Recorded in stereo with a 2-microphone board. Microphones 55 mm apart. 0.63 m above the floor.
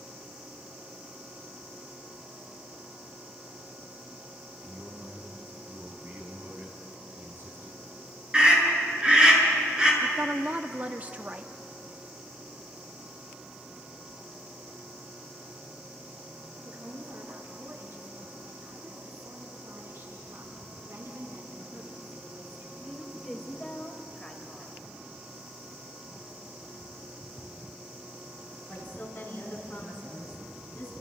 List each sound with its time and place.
4.6 s a man speaking: 20° right (ahead or behind), 5.5 m; by 7.8 s 45° right (ahead or behind), 5.5 m
8.3 s a scream: 15° right (ahead or behind), 8 m
10.0 s a woman speaking: 25° right (ahead or behind), 0.9 m
16.6 s a woman speaking: 65° right (ahead or behind), 8.5 m
22.8 s a woman speaking: 15° left (ahead or behind), 2.5 m
28.7 s a woman speaking: 35° left (ahead or behind), 6 m